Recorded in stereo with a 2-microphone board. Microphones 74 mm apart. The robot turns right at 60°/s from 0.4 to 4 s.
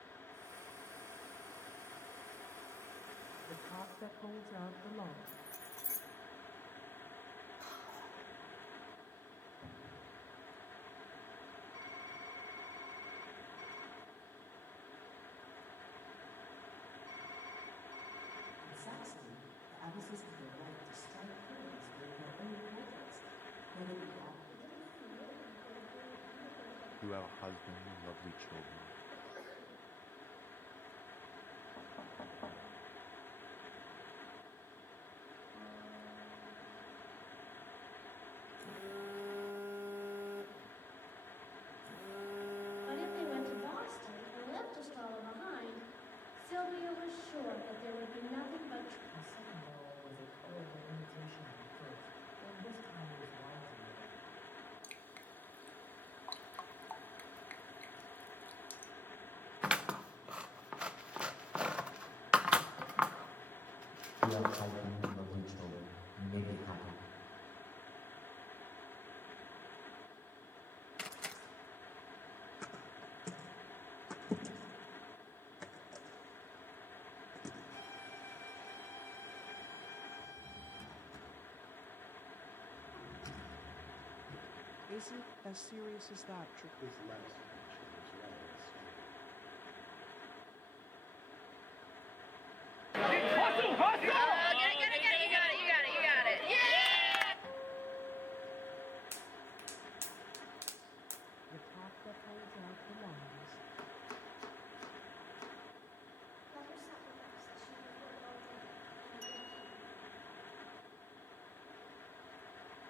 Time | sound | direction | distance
3.5 | a woman speaking | 15° left | 2 m
5.3 | keys jangling | 50° left (ahead or behind) | 2 m
7.6 | a cough | 30° right (ahead or behind) | 10 m
9.6 | a cupboard door | 75° right (ahead or behind) | 3.5 m
11.7 | typing on a keyboard | 75° right (ahead or behind) | 5 m
18.6 | a woman speaking | 50° right (ahead or behind) | 8.5 m
24.5 | a woman speaking | 40° left (ahead or behind) | 6.5 m
27.0 | a man speaking | 20° left (ahead or behind) | 0.5 m
29.1 | a sneeze | 20° left (ahead or behind) | 7.5 m
31.8 | knocking | 70° left (ahead or behind) | 2.5 m
35.5 | a piano | 20° left (ahead or behind) | 9.5 m
38.6 | a phone buzzing | 30° right (ahead or behind) | 1.0 m
42.9 | a woman speaking | 5° left (ahead or behind) | 8.5 m
49.1 | a man speaking | 35° left (ahead or behind) | 6.5 m
54.8 | dripping | 25° left (ahead or behind) | 0.6 m
59.6 | scissors | 15° right (ahead or behind) | 0.6 m
64.2 | a man speaking | 65° left (ahead or behind) | 7 m
71.0 | tearing paper | 10° left (ahead or behind) | 4 m
72.6 | a thud | 5° left (ahead or behind) | 4.5 m
77.7 | a violin | 35° left (ahead or behind) | 7 m
80.2 | a drawer | 50° left (ahead or behind) | 7 m
84.9 | a woman speaking | 15° right (ahead or behind) | 0.6 m
86.8 | a man speaking | 20° right (ahead or behind) | 3.5 m
92.9 | a shout | centre (ahead or behind) | 0.6 m
97.4 | a guitar | 20° left (ahead or behind) | 0.6 m
99.1 | a pop | 35° right (ahead or behind) | 1.1 m
101.5 | a woman speaking | 45° left (ahead or behind) | 1.0 m
103.8 | chopping | 65° left (ahead or behind) | 1.7 m
106.5 | a woman speaking | centre (ahead or behind) | 7 m
109.2 | a clink | 10° left (ahead or behind) | 4 m